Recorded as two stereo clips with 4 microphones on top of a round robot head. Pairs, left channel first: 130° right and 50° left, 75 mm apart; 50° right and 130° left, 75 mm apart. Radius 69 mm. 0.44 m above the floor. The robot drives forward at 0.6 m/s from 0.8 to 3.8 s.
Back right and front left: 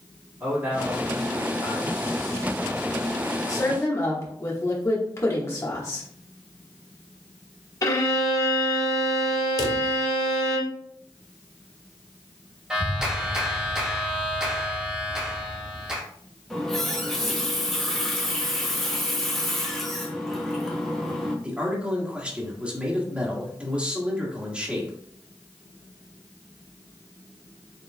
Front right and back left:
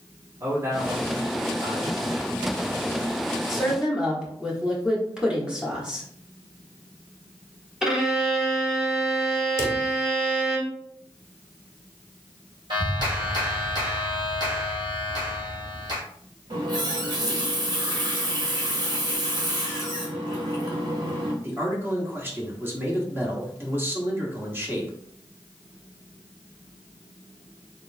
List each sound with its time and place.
0.4 s a man speaking: 100° left, 1.8 m; by 2.0 s 130° left, 2 m
3.5 s a woman speaking: 150° right, 1.2 m; by 6.1 s 155° right, 1.3 m
7.8 s a violin: 150° right, 1.3 m
9.6 s a drawer: 100° right, 0.7 m
12.7 s a clap: 130° left, 2 m
16.5 s a running tap: 145° left, 1.5 m
21.4 s a man speaking: 110° left, 1.5 m